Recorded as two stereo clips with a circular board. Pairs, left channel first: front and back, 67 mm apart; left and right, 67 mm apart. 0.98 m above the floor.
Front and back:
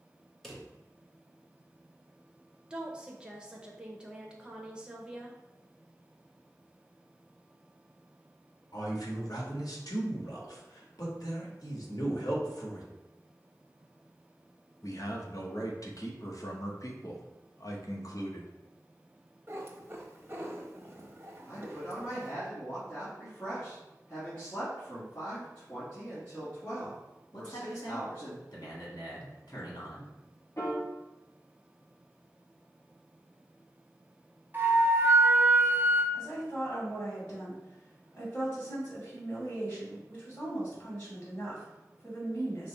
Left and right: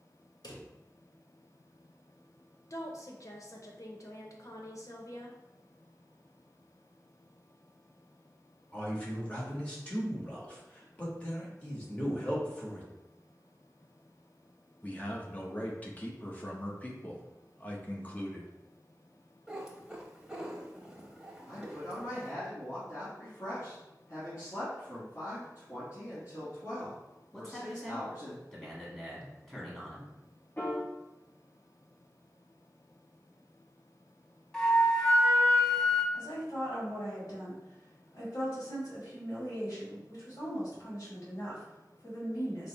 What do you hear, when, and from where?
0.4 s a drawer: 90° left, 0.9 m
2.7 s a woman speaking: 105° left, 0.8 m
8.7 s a man speaking: 20° left, 1.4 m
14.8 s a man speaking: 25° left, 0.9 m
19.5 s a cat meowing: 160° right, 0.9 m
21.5 s a man speaking: 55° left, 2 m
27.3 s a man speaking: 10° left, 1.7 m
30.6 s a piano: 35° left, 0.9 m
34.5 s a flute: 165° left, 0.9 m
36.1 s a woman speaking: 45° left, 2 m